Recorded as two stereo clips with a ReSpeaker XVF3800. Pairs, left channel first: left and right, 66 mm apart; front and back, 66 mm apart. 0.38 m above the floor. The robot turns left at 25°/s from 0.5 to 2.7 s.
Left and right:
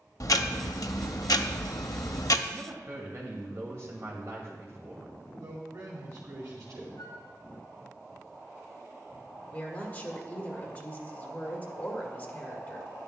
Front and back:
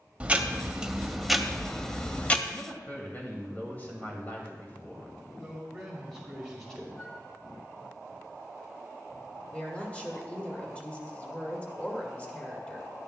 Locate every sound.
0.2 s ticking: 110° left, 0.5 m; by 2.4 s 65° left, 0.5 m
2.5 s a woman speaking: 50° right, 2 m; by 5.1 s 55° right, 2 m
5.4 s a man speaking: 85° right, 1.8 m
7.0 s a flute: 70° left, 1.9 m
9.5 s a woman speaking: 55° left, 1.6 m